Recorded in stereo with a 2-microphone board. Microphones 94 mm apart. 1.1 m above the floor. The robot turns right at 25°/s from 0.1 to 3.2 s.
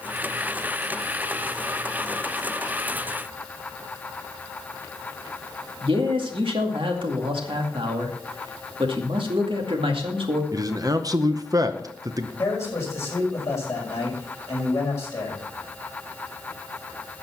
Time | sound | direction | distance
5.8 | a man speaking | 65° right (ahead or behind) | 2 m
10.5 | a man speaking | 40° right (ahead or behind) | 0.7 m
12.4 | a man speaking | 30° left (ahead or behind) | 5 m